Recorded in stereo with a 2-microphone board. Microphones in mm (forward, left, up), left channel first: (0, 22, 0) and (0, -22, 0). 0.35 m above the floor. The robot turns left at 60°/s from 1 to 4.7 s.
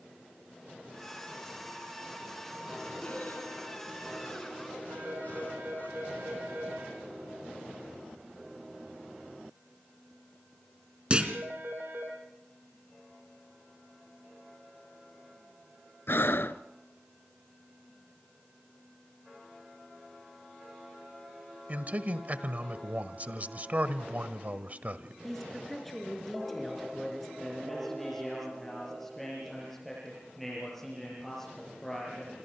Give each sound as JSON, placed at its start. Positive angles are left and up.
{"t": 3.0, "sound": "breathing", "side_deg": 35, "distance_m": 3.5}
{"t": 4.9, "sound": "a phone ringing", "side_deg": -70, "distance_m": 6.0}
{"t": 11.1, "sound": "a clunk", "side_deg": -25, "distance_m": 1.9}
{"t": 16.1, "sound": "breathing", "side_deg": 75, "distance_m": 0.7}
{"t": 21.7, "sound": "a man speaking", "side_deg": -40, "distance_m": 1.3}
{"t": 25.2, "sound": "a woman speaking", "side_deg": 5, "distance_m": 5.0}
{"t": 27.4, "sound": "a man speaking", "side_deg": 5, "distance_m": 8.0}